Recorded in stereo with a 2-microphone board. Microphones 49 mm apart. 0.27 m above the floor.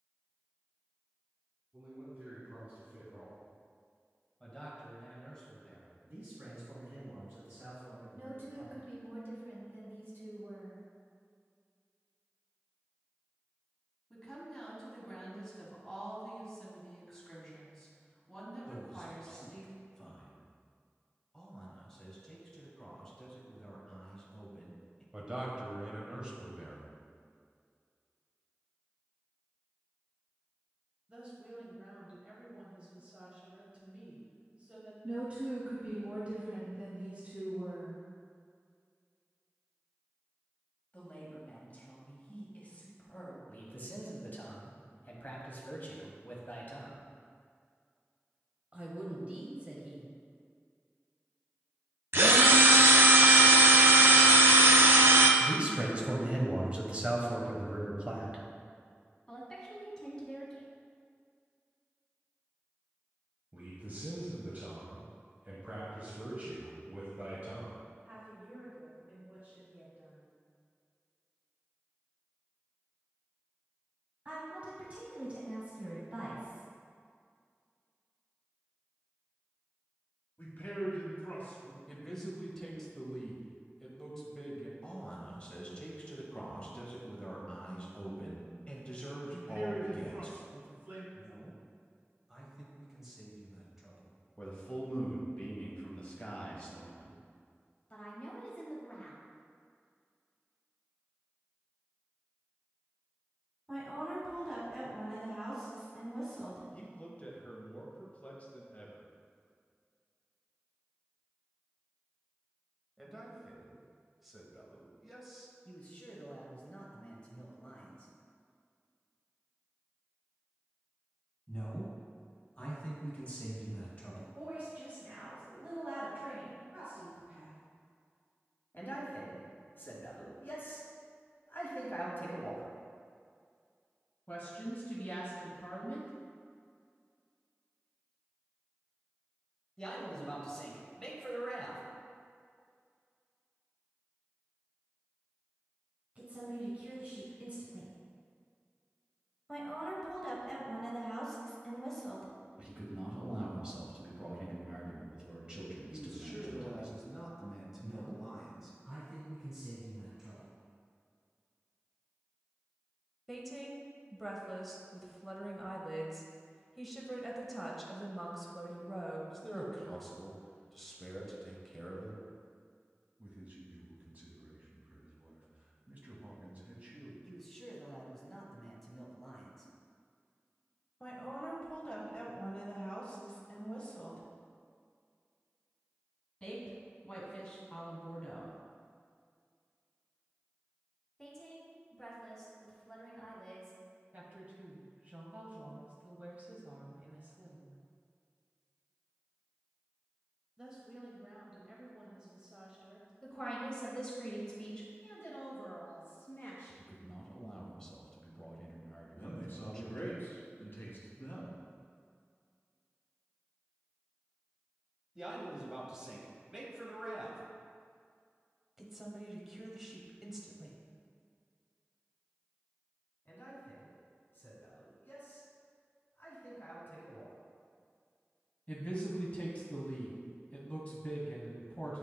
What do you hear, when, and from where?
1.7 s a man speaking: 40° right (ahead or behind), 1.9 m
4.4 s a man speaking: 20° left (ahead or behind), 1.7 m
6.0 s a man speaking: 50° right (ahead or behind), 1.9 m
8.2 s a woman speaking: 50° right (ahead or behind), 2 m
14.1 s a woman speaking: 5° left (ahead or behind), 2.0 m
18.6 s a man speaking: 15° left (ahead or behind), 1.9 m
21.3 s a man speaking: 10° left (ahead or behind), 1.7 m
25.1 s a man speaking: 20° right (ahead or behind), 1.0 m
31.1 s a woman speaking: 25° right (ahead or behind), 1.3 m
35.0 s a woman speaking: 25° right (ahead or behind), 1.5 m
40.9 s a woman speaking: 35° left (ahead or behind), 1.6 m
43.5 s a man speaking: 40° left (ahead or behind), 1.2 m
48.7 s a woman speaking: 30° right (ahead or behind), 1.3 m
52.1 s a drill: 55° right (ahead or behind), 0.6 m
55.4 s a man speaking: 25° right (ahead or behind), 1.0 m
59.3 s a woman speaking: 15° left (ahead or behind), 1.9 m
63.5 s a man speaking: 40° right (ahead or behind), 1.2 m
68.0 s a woman speaking: 40° right (ahead or behind), 1.9 m
74.2 s a woman speaking: 30° right (ahead or behind), 2 m
80.4 s a man speaking: 40° left (ahead or behind), 1.9 m
81.9 s a man speaking: 10° left (ahead or behind), 1.1 m
84.8 s a man speaking: 25° left (ahead or behind), 1.2 m
89.3 s a man speaking: 45° right (ahead or behind), 2 m
91.1 s a man speaking: 10° right (ahead or behind), 1.6 m
94.4 s a man speaking: 25° left (ahead or behind), 1.0 m
97.9 s a woman speaking: 30° left (ahead or behind), 1.3 m
103.7 s a woman speaking: 20° right (ahead or behind), 1.7 m
106.7 s a man speaking: 30° left (ahead or behind), 1.0 m
113.0 s a man speaking: 5° right (ahead or behind), 1.1 m
115.7 s a man speaking: 25° left (ahead or behind), 1.0 m
121.5 s a man speaking: 30° left (ahead or behind), 2 m
124.3 s a woman speaking: 40° right (ahead or behind), 1.7 m
128.7 s a man speaking: 45° left (ahead or behind), 1.6 m
134.3 s a woman speaking: 35° left (ahead or behind), 1.3 m
139.8 s a man speaking: 15° left (ahead or behind), 1.2 m
146.2 s a woman speaking: 30° right (ahead or behind), 2.5 m
149.5 s a woman speaking: 5° left (ahead or behind), 1.3 m
152.6 s a man speaking: 20° right (ahead or behind), 1.6 m
155.9 s a man speaking: 5° right (ahead or behind), 1.8 m
157.8 s a man speaking: 15° right (ahead or behind), 2 m
163.3 s a woman speaking: centre (ahead or behind), 0.9 m
169.3 s a man speaking: 5° left (ahead or behind), 1.0 m
173.2 s a man speaking: 35° right (ahead or behind), 1.4 m
177.2 s a man speaking: 5° left (ahead or behind), 1.5 m
181.0 s a woman speaking: 20° left (ahead or behind), 1.0 m
186.4 s a woman speaking: 20° left (ahead or behind), 1.5 m
191.2 s a woman speaking: 10° left (ahead or behind), 2.5 m
194.1 s a woman speaking: 40° right (ahead or behind), 1.4 m
200.6 s a woman speaking: 15° right (ahead or behind), 0.9 m
203.2 s a woman speaking: 20° left (ahead or behind), 1.2 m
205.0 s a woman speaking: 45° left (ahead or behind), 1.5 m
206.7 s a man speaking: 15° left (ahead or behind), 0.9 m
209.2 s a man speaking: 55° left (ahead or behind), 1.6 m
215.2 s a man speaking: 15° right (ahead or behind), 1.4 m
218.8 s a woman speaking: 5° right (ahead or behind), 1.0 m
223.2 s a man speaking: 50° left (ahead or behind), 2 m
228.7 s a man speaking: 30° left (ahead or behind), 1.5 m